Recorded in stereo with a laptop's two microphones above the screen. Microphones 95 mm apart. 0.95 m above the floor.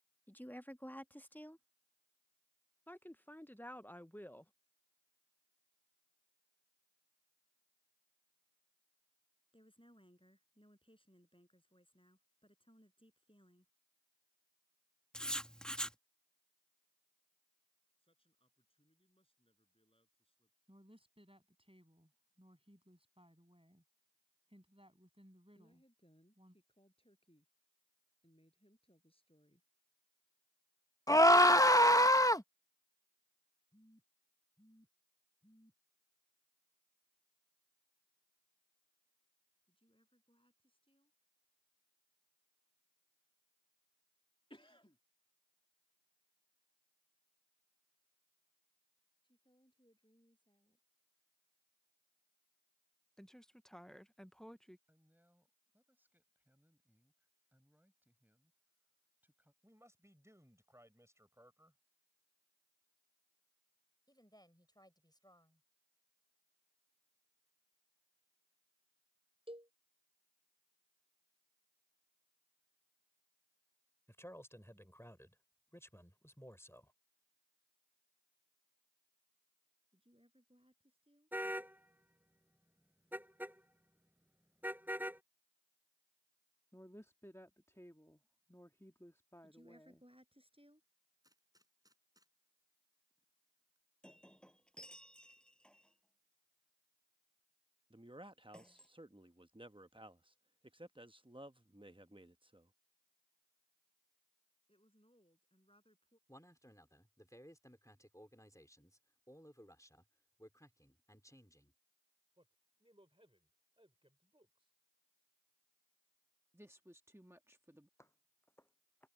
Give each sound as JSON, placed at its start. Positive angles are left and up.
{"t": 0.3, "sound": "a woman speaking", "side_deg": 20}
{"t": 2.9, "sound": "a woman speaking", "side_deg": 20}
{"t": 9.5, "sound": "a woman speaking", "side_deg": 70}
{"t": 15.1, "sound": "writing", "side_deg": 10}
{"t": 18.0, "sound": "a man speaking", "side_deg": 85}
{"t": 20.7, "sound": "a woman speaking", "side_deg": -85}
{"t": 25.6, "sound": "a woman speaking", "side_deg": 80}
{"t": 31.1, "sound": "a scream", "side_deg": 40}
{"t": 33.7, "sound": "a phone buzzing", "side_deg": 40}
{"t": 39.7, "sound": "a woman speaking", "side_deg": 70}
{"t": 44.5, "sound": "a cough", "side_deg": 70}
{"t": 49.2, "sound": "a woman speaking", "side_deg": 55}
{"t": 53.2, "sound": "a woman speaking", "side_deg": 5}
{"t": 54.9, "sound": "a woman speaking", "side_deg": -20}
{"t": 59.6, "sound": "a man speaking", "side_deg": -30}
{"t": 64.1, "sound": "a woman speaking", "side_deg": 45}
{"t": 69.5, "sound": "a cowbell", "side_deg": -80}
{"t": 74.1, "sound": "a man speaking", "side_deg": 30}
{"t": 79.9, "sound": "a woman speaking", "side_deg": -80}
{"t": 81.3, "sound": "a car horn", "side_deg": -20}
{"t": 86.7, "sound": "a woman speaking", "side_deg": 30}
{"t": 89.4, "sound": "a woman speaking", "side_deg": -90}
{"t": 91.2, "sound": "a gunshot", "side_deg": -40}
{"t": 94.0, "sound": "breaking glass", "side_deg": 10}
{"t": 97.9, "sound": "a man speaking", "side_deg": -65}
{"t": 104.7, "sound": "a woman speaking", "side_deg": 85}
{"t": 106.3, "sound": "a man speaking", "side_deg": 35}
{"t": 112.4, "sound": "a man speaking", "side_deg": -85}
{"t": 116.5, "sound": "a woman speaking", "side_deg": -30}
{"t": 118.0, "sound": "footsteps", "side_deg": 30}